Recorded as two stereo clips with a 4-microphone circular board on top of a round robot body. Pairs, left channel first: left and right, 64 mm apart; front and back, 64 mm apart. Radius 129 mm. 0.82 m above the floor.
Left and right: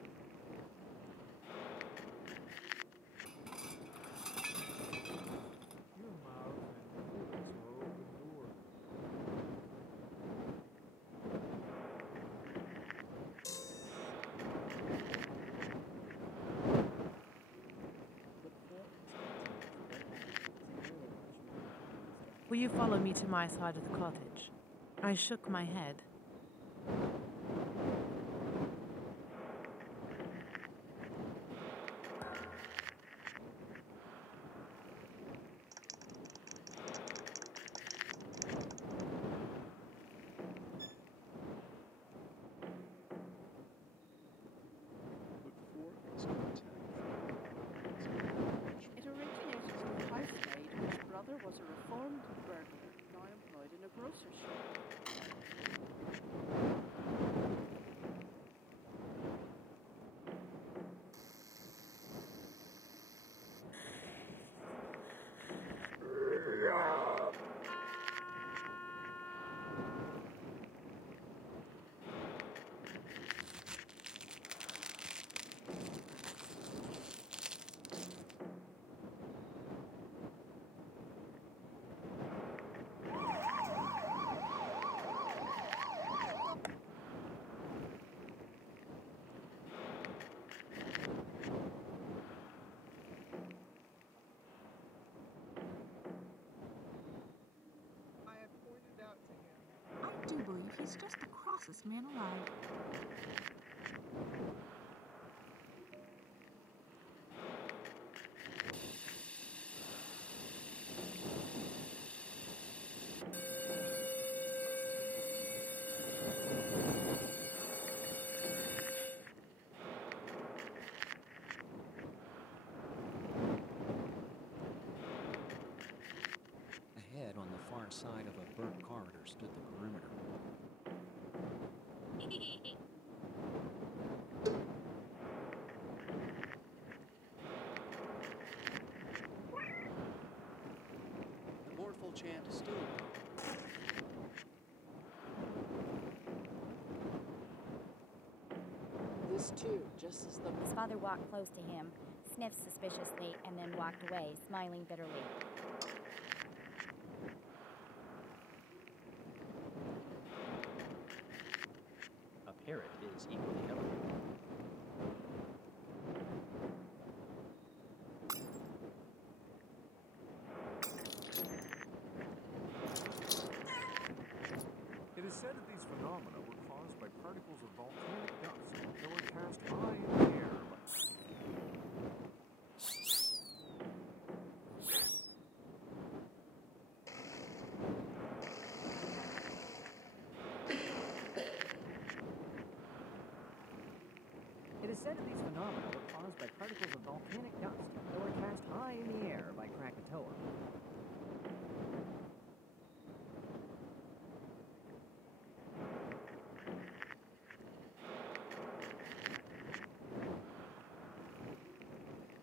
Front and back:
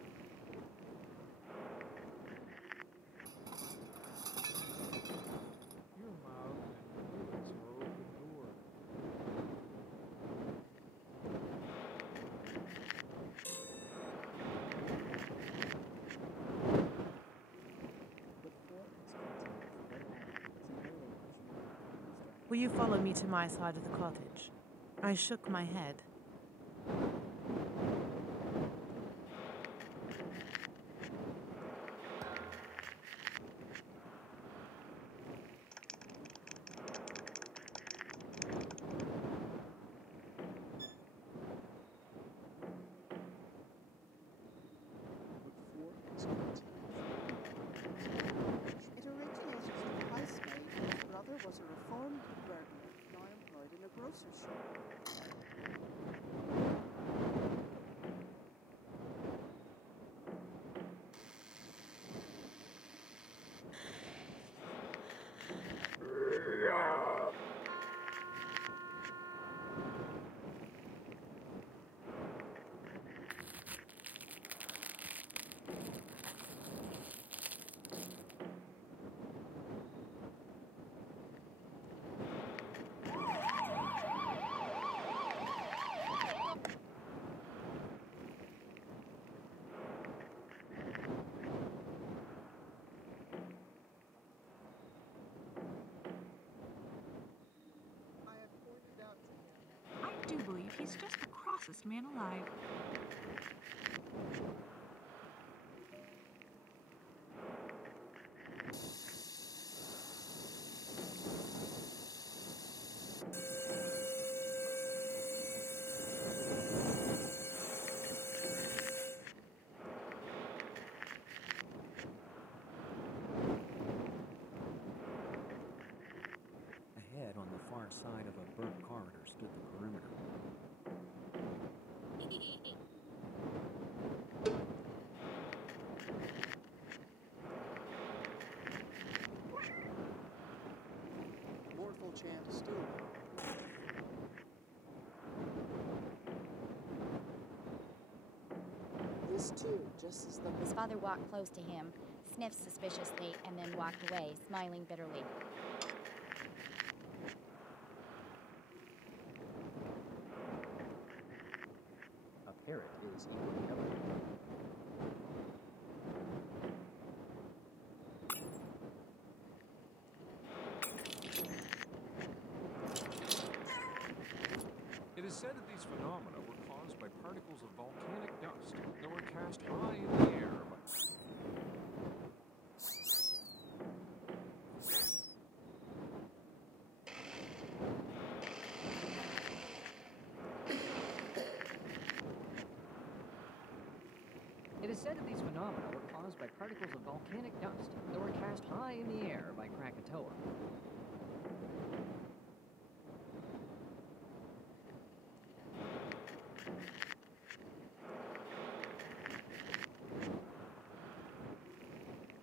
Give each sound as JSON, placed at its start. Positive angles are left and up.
{"t": 3.2, "sound": "dishes clattering", "azimuth_deg": -170}
{"t": 6.0, "sound": "a man speaking", "azimuth_deg": 55}
{"t": 13.4, "sound": "a chime", "azimuth_deg": 60}
{"t": 18.4, "sound": "a man speaking", "azimuth_deg": 40}
{"t": 22.5, "sound": "a woman speaking", "azimuth_deg": 140}
{"t": 32.2, "sound": "a thud", "azimuth_deg": 145}
{"t": 35.7, "sound": "a clap", "azimuth_deg": -75}
{"t": 40.8, "sound": "a violin", "azimuth_deg": -135}
{"t": 45.4, "sound": "a man speaking", "azimuth_deg": 165}
{"t": 49.0, "sound": "a woman speaking", "azimuth_deg": -25}
{"t": 55.0, "sound": "a gunshot", "azimuth_deg": 20}
{"t": 61.1, "sound": "a buzzer", "azimuth_deg": -105}
{"t": 63.7, "sound": "whispering", "azimuth_deg": 110}
{"t": 66.0, "sound": "a scream", "azimuth_deg": -60}
{"t": 67.4, "sound": "a trumpet", "azimuth_deg": 160}
{"t": 73.3, "sound": "a crack", "azimuth_deg": -150}
{"t": 83.1, "sound": "a siren", "azimuth_deg": -45}
{"t": 86.7, "sound": "tapping", "azimuth_deg": -140}
{"t": 98.3, "sound": "a woman speaking", "azimuth_deg": -165}
{"t": 100.0, "sound": "a woman speaking", "azimuth_deg": -80}
{"t": 105.9, "sound": "a guitar", "azimuth_deg": -90}
{"t": 108.7, "sound": "frying", "azimuth_deg": 20}
{"t": 113.3, "sound": "an alarm", "azimuth_deg": 35}
{"t": 127.0, "sound": "a man speaking", "azimuth_deg": 10}
{"t": 132.2, "sound": "a giggle", "azimuth_deg": 165}
{"t": 134.4, "sound": "a cowbell", "azimuth_deg": -100}
{"t": 139.5, "sound": "a cat meowing", "azimuth_deg": 155}
{"t": 141.7, "sound": "a man speaking", "azimuth_deg": -175}
{"t": 143.4, "sound": "a gunshot", "azimuth_deg": 50}
{"t": 149.3, "sound": "a woman speaking", "azimuth_deg": -165}
{"t": 150.6, "sound": "a woman speaking", "azimuth_deg": 115}
{"t": 155.8, "sound": "sawing", "azimuth_deg": -105}
{"t": 162.5, "sound": "a man speaking", "azimuth_deg": 10}
{"t": 168.3, "sound": "breaking glass", "azimuth_deg": -60}
{"t": 171.1, "sound": "keys jangling", "azimuth_deg": 95}
{"t": 173.7, "sound": "a cat meowing", "azimuth_deg": 40}
{"t": 175.2, "sound": "a man speaking", "azimuth_deg": -85}
{"t": 180.9, "sound": "a siren", "azimuth_deg": 45}
{"t": 187.1, "sound": "a blender", "azimuth_deg": 105}
{"t": 190.7, "sound": "a cough", "azimuth_deg": -165}
{"t": 194.8, "sound": "a man speaking", "azimuth_deg": -105}